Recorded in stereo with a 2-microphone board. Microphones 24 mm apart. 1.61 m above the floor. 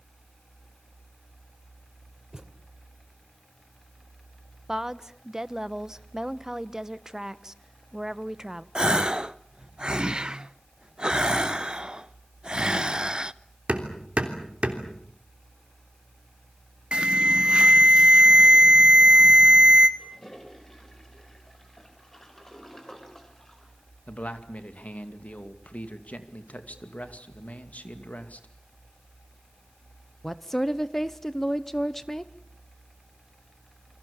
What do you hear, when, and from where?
2.3 s a thud: 25° right (ahead or behind), 2 m
4.7 s a woman speaking: 20° right (ahead or behind), 1.0 m
8.8 s a gasp: 35° right (ahead or behind), 0.6 m
13.7 s hammering: 55° right (ahead or behind), 3 m
16.9 s an alarm: 45° right (ahead or behind), 1.5 m
20.0 s a toilet flushing: 15° left (ahead or behind), 5.5 m
24.1 s a man speaking: 90° left, 2.5 m
30.2 s a woman speaking: 15° left (ahead or behind), 0.9 m